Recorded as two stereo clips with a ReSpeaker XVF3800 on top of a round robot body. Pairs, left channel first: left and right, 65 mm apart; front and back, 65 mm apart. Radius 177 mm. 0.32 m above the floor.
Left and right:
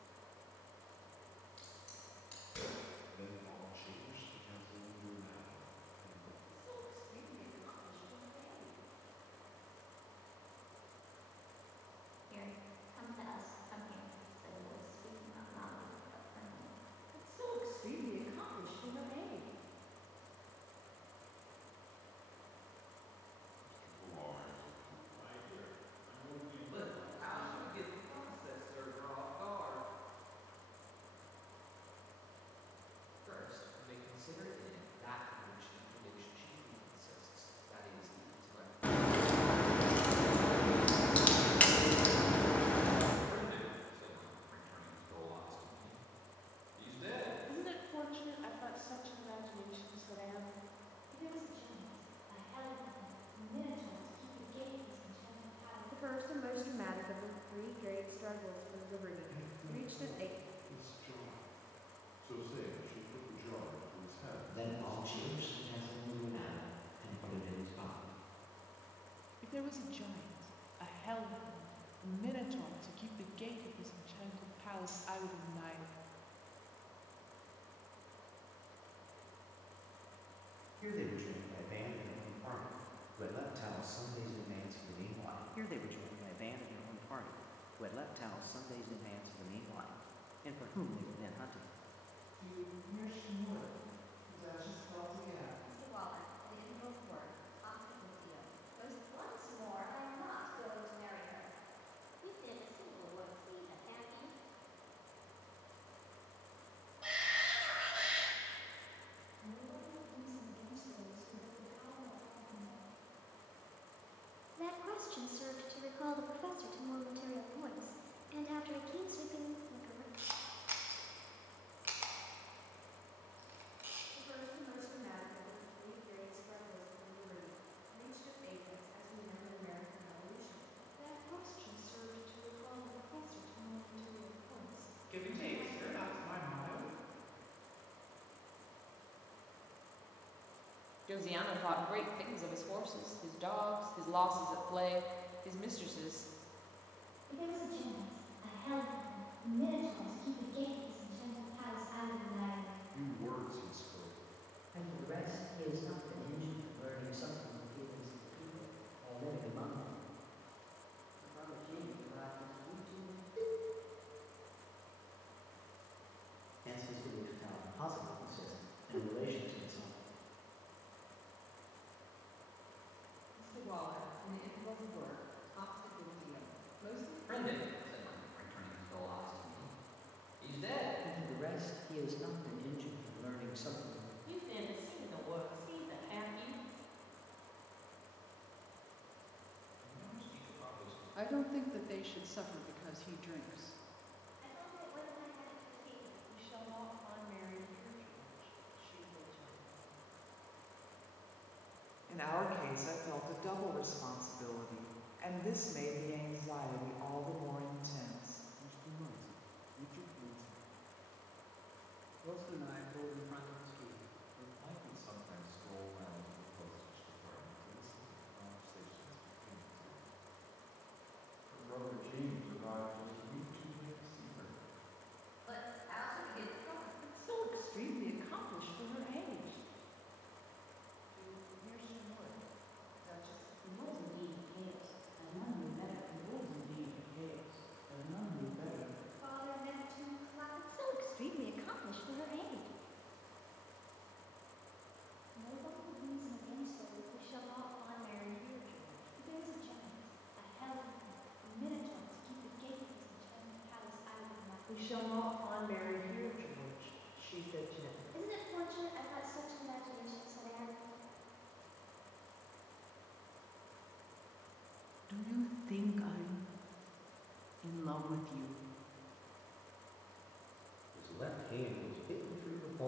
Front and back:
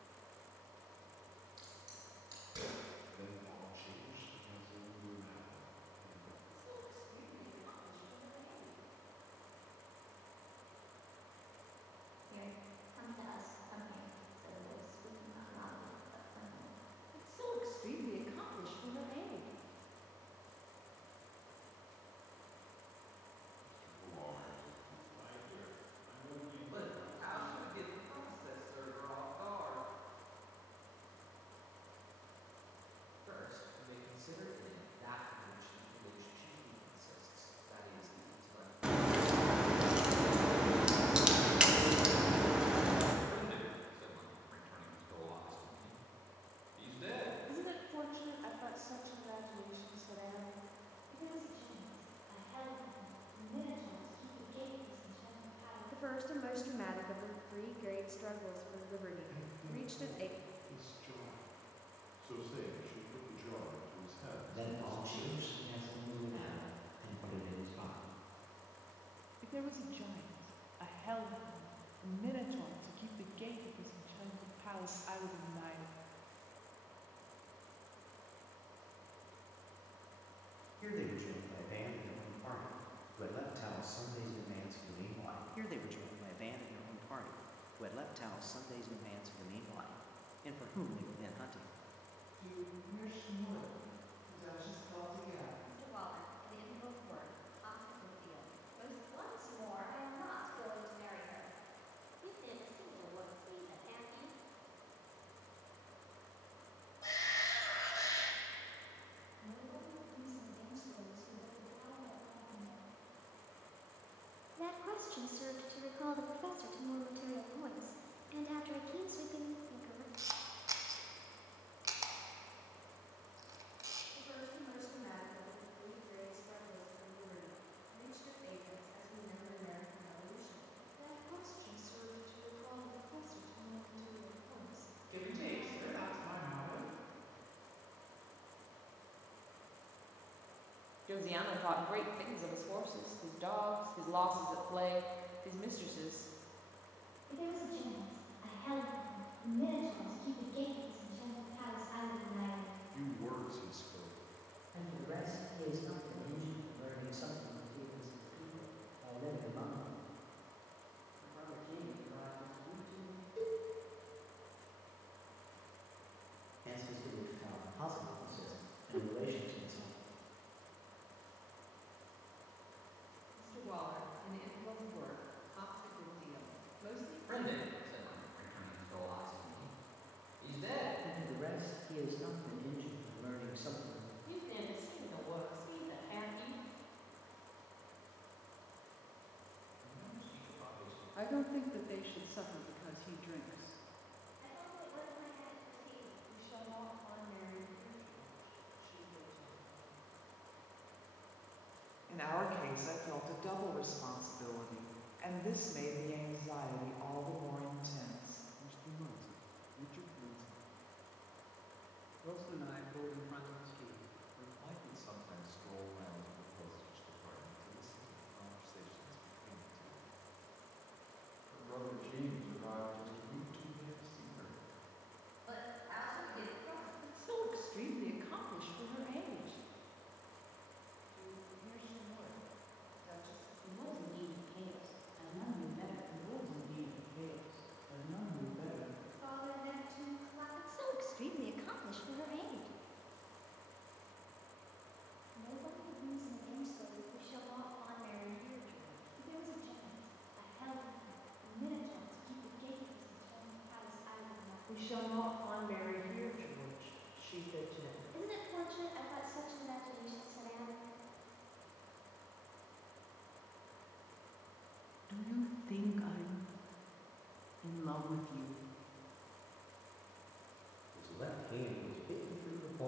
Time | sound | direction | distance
1.6 | a crack | 170° left | 3 m
3.1 | a man speaking | 140° left | 1.8 m
6.4 | a woman speaking | 170° right | 2 m
12.3 | a woman speaking | 170° left | 1.9 m
17.1 | a woman speaking | 90° right | 1.1 m
23.6 | a man speaking | 45° left | 1.2 m
25.1 | a man speaking | 135° left | 1.9 m
26.7 | a woman speaking | 145° right | 2 m
33.3 | a man speaking | 170° right | 1.5 m
38.8 | a crack | 125° left | 0.9 m
43.3 | a man speaking | 110° right | 1.8 m
47.5 | a woman speaking | 155° left | 1.1 m
51.1 | a woman speaking | 130° right | 2.5 m
55.9 | a woman speaking | 70° right | 0.9 m
59.3 | a man speaking | 110° left | 1.8 m
64.5 | a man speaking | 140° left | 2 m
69.4 | a woman speaking | 160° left | 0.9 m
74.9 | a dropped coin | 120° right | 3 m
80.8 | a man speaking | 55° right | 2.5 m
85.6 | a man speaking | 65° left | 0.9 m
92.4 | a woman speaking | 65° right | 3 m
95.6 | a woman speaking | 65° left | 1.4 m
99.1 | a woman speaking | 90° right | 2.5 m
102.2 | a woman speaking | 130° left | 1.3 m
107.0 | a shout | 20° right | 1.3 m
109.4 | a woman speaking | 170° left | 2.5 m
114.6 | a woman speaking | 140° right | 1.1 m
120.1 | a camera shutter | 145° right | 0.7 m
124.2 | a woman speaking | 45° right | 2 m
131.0 | a woman speaking | 160° left | 1.5 m
135.1 | a woman speaking | 160° left | 2.0 m
141.1 | a woman speaking | 155° right | 1.0 m
147.3 | a woman speaking | 55° right | 2.5 m
152.9 | a man speaking | 85° right | 1.7 m
154.7 | a man speaking | 145° right | 2 m
161.2 | a man speaking | 155° right | 1.5 m
163.4 | a cowbell | 90° right | 2.5 m
166.7 | a man speaking | 135° left | 1.4 m
168.9 | a whoosh | 120° right | 0.6 m
173.4 | a woman speaking | 95° left | 1.4 m
177.3 | a man speaking | 155° left | 1.8 m
181.0 | a man speaking | 170° left | 1.4 m
184.3 | a woman speaking | 35° right | 1.8 m
189.8 | a man speaking | 175° right | 1.8 m
191.2 | a woman speaking | 5° right | 1.1 m
194.4 | a woman speaking | 160° right | 2.5 m
196.3 | a woman speaking | 15° right | 1.3 m
202.1 | a woman speaking | 50° left | 1.1 m
208.6 | a man speaking | 65° right | 1.0 m
212.2 | a man speaking | 55° right | 1.1 m
214.6 | a man speaking | 95° right | 1.6 m
221.5 | a man speaking | 70° left | 1.7 m
225.4 | a woman speaking | 170° left | 2.5 m
227.0 | a woman speaking | 130° left | 1.2 m
231.1 | a woman speaking | 40° left | 1.5 m
233.6 | a woman speaking | 80° left | 1.9 m
236.1 | a woman speaking | 65° right | 1.3 m
239.0 | a woman speaking | 135° right | 2.5 m
240.6 | a woman speaking | 65° left | 1.0 m
245.3 | a woman speaking | 90° right | 1.5 m
247.1 | a woman speaking | 130° left | 1.5 m
249.2 | a woman speaking | 160° left | 1.2 m
254.7 | a woman speaking | 50° left | 1.2 m
258.1 | a woman speaking | 120° right | 1.9 m
265.1 | a woman speaking | 25° right | 0.9 m
270.9 | a man speaking | 45° left | 1.2 m